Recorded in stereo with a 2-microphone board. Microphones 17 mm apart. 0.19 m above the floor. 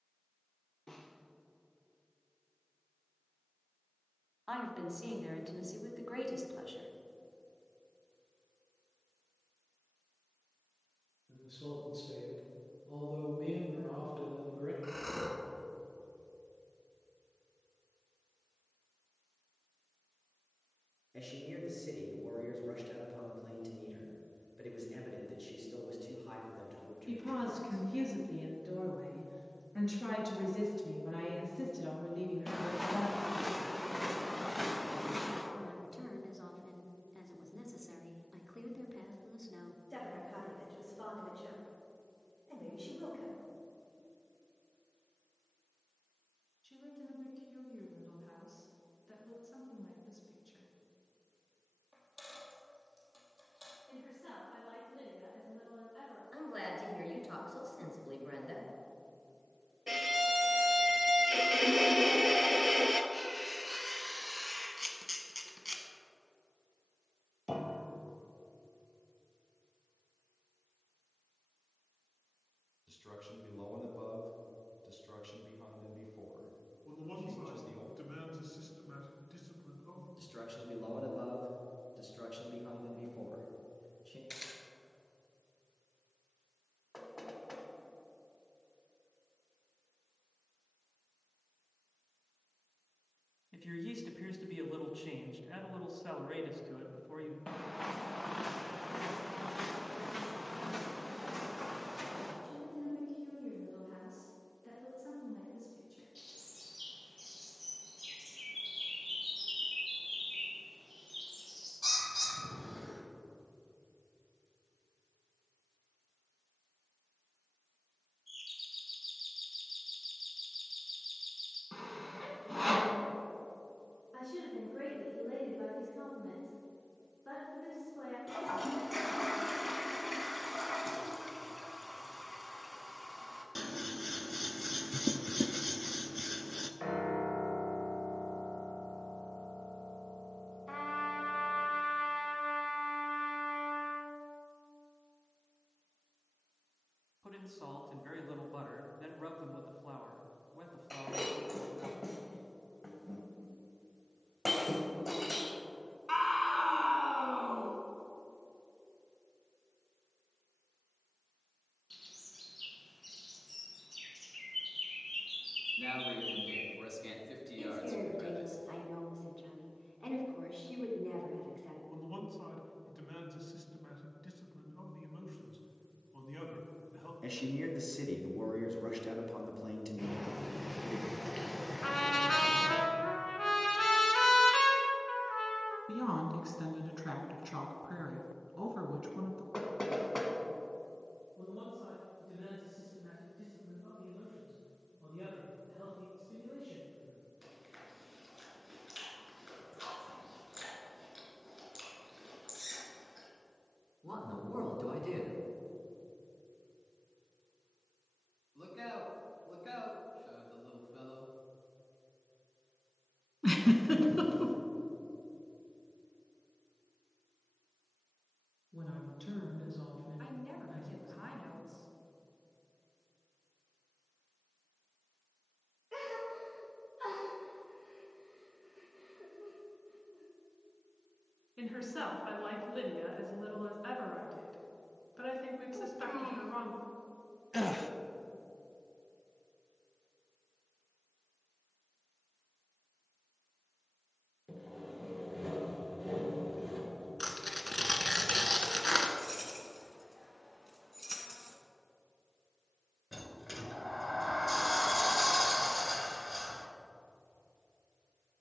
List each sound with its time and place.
0.9 s a snare drum: 40° left (ahead or behind), 2 m
4.5 s a woman speaking: 20° right (ahead or behind), 1.2 m
11.3 s a man speaking: 40° left (ahead or behind), 3 m
14.8 s breathing: 30° left (ahead or behind), 1.4 m
21.1 s a man speaking: 40° left (ahead or behind), 3 m
27.1 s a woman speaking: 50° left (ahead or behind), 2.5 m
32.5 s footsteps: 50° left (ahead or behind), 2.0 m; by 35.4 s 25° left (ahead or behind), 3 m
35.5 s a woman speaking: 35° right (ahead or behind), 1.5 m
39.9 s a woman speaking: 35° left (ahead or behind), 3 m
46.6 s a woman speaking: 60° left (ahead or behind), 2.5 m
51.9 s a dropped coin: 20° right (ahead or behind), 2.5 m
53.9 s a woman speaking: 40° left (ahead or behind), 3 m
56.3 s a woman speaking: 25° left (ahead or behind), 2.5 m
59.9 s a violin: 45° right (ahead or behind), 0.7 m
63.1 s cutlery clinking: 50° left (ahead or behind), 3 m
64.8 s a camera shutter: 40° left (ahead or behind), 1.1 m
67.5 s a piano: 50° right (ahead or behind), 0.8 m
72.9 s a man speaking: 25° right (ahead or behind), 1.5 m
76.8 s a man speaking: 15° right (ahead or behind), 2 m
80.2 s a man speaking: 35° left (ahead or behind), 2.5 m
84.3 s a camera shutter: 50° left (ahead or behind), 1.6 m
86.9 s knocking: centre (ahead or behind), 1.4 m
93.5 s a man speaking: 10° right (ahead or behind), 1.0 m
97.5 s footsteps: 55° left (ahead or behind), 1.1 m
102.4 s a woman speaking: centre (ahead or behind), 2.5 m
106.2 s a bird: 75° left (ahead or behind), 3 m
111.8 s a bird: 15° left (ahead or behind), 1.8 m
118.3 s a doorbell: 20° right (ahead or behind), 2 m
121.7 s sawing: 40° left (ahead or behind), 1.2 m
124.1 s a woman speaking: 45° left (ahead or behind), 2.5 m
128.3 s a toilet flushing: centre (ahead or behind), 1.2 m
133.6 s scissors: 35° right (ahead or behind), 0.5 m
136.8 s a piano: 45° right (ahead or behind), 2.5 m
140.7 s a trumpet: centre (ahead or behind), 1.3 m
147.2 s a man speaking: 20° right (ahead or behind), 1.1 m
150.9 s breaking glass: 30° left (ahead or behind), 2.5 m
156.1 s a scream: 5° right (ahead or behind), 2 m
161.9 s a bird: 60° left (ahead or behind), 1.1 m
165.8 s a man speaking: 20° right (ahead or behind), 1.8 m
167.6 s a woman speaking: 30° left (ahead or behind), 2 m
171.9 s a man speaking: 10° left (ahead or behind), 1.5 m
177.2 s a man speaking: 25° right (ahead or behind), 1.1 m
180.0 s boiling: 55° left (ahead or behind), 2.5 m
181.8 s a trumpet: 60° left (ahead or behind), 1.0 m
185.9 s a woman speaking: 50° right (ahead or behind), 1.8 m
189.5 s knocking: 40° left (ahead or behind), 1.4 m
191.4 s a man speaking: 10° left (ahead or behind), 3 m
197.4 s chewing: 45° right (ahead or behind), 3.5 m
204.0 s a man speaking: 25° left (ahead or behind), 2.5 m
208.6 s a man speaking: 40° left (ahead or behind), 2 m
213.4 s a giggle: 55° left (ahead or behind), 1.0 m
218.7 s a woman speaking: 60° left (ahead or behind), 2.5 m
220.2 s a woman speaking: 50° right (ahead or behind), 1.9 m
225.9 s a gasp: centre (ahead or behind), 3 m
231.6 s a woman speaking: 35° left (ahead or behind), 2 m
235.7 s a child speaking: 55° left (ahead or behind), 1.2 m
237.5 s a gasp: 35° left (ahead or behind), 0.5 m
244.5 s sawing: 35° right (ahead or behind), 2.5 m
247.2 s tearing paper: 60° left (ahead or behind), 0.9 m
249.2 s keys jangling: 50° left (ahead or behind), 1.5 m
253.1 s a sliding door: 5° right (ahead or behind), 1.2 m